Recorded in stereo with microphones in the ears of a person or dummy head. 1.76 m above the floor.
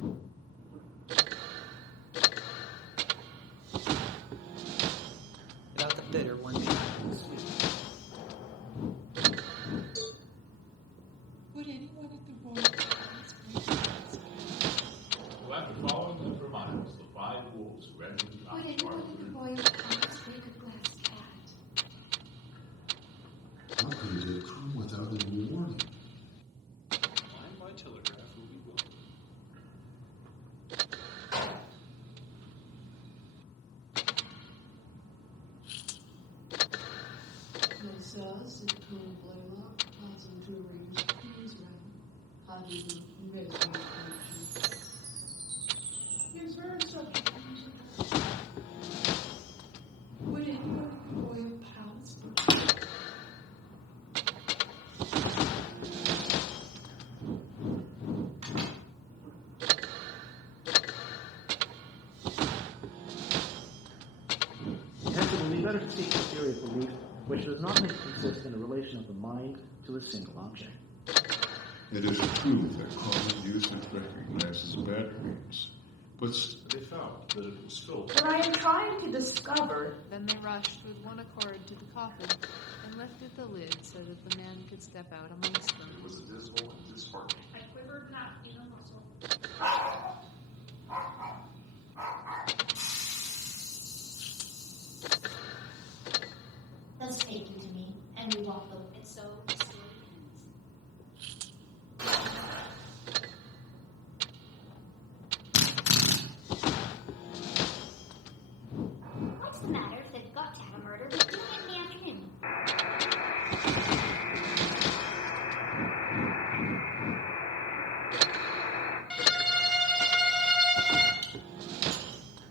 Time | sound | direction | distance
5.8 | a man speaking | 40° right (ahead or behind) | 0.7 m
9.9 | a cowbell | 15° left (ahead or behind) | 3 m
11.5 | a woman speaking | 30° right (ahead or behind) | 0.8 m
15.4 | a man speaking | 30° right (ahead or behind) | 6 m
18.5 | a woman speaking | 20° left (ahead or behind) | 2.5 m
23.8 | a man speaking | 35° left (ahead or behind) | 4 m
27.2 | a man speaking | 35° left (ahead or behind) | 1.1 m
31.3 | a gunshot | 20° right (ahead or behind) | 6 m
37.8 | a woman speaking | 20° right (ahead or behind) | 2.5 m
44.1 | a chime | 45° right (ahead or behind) | 3 m
46.3 | a man speaking | 25° right (ahead or behind) | 5 m
50.3 | a woman speaking | 50° right (ahead or behind) | 1.8 m
52.4 | a door slam | 30° left (ahead or behind) | 1.2 m
58.4 | a door slam | 40° right (ahead or behind) | 2.5 m
65.1 | a man speaking | 10° right (ahead or behind) | 0.7 m
71.9 | a man speaking | 55° left (ahead or behind) | 1.3 m
76.6 | a man speaking | 75° left (ahead or behind) | 2 m
78.1 | a woman speaking | 15° right (ahead or behind) | 1.8 m
80.1 | a woman speaking | 60° left (ahead or behind) | 0.6 m
85.9 | a man speaking | 20° right (ahead or behind) | 3 m
87.5 | a woman speaking | 60° left (ahead or behind) | 3 m
89.6 | a dog barking | 15° right (ahead or behind) | 4 m
92.8 | a hiss | 75° left (ahead or behind) | 4 m
97.0 | a woman speaking | 40° right (ahead or behind) | 4.5 m
98.9 | a woman speaking | 60° left (ahead or behind) | 3.5 m
102.0 | an explosion | 20° right (ahead or behind) | 5.5 m
105.5 | a drill | 80° left | 0.7 m
109.4 | a woman speaking | 40° left (ahead or behind) | 1.5 m
112.4 | a buzzer | 35° left (ahead or behind) | 1.1 m
119.1 | a violin | 5° left (ahead or behind) | 1.1 m
121.2 | dishes clattering | 10° right (ahead or behind) | 1.2 m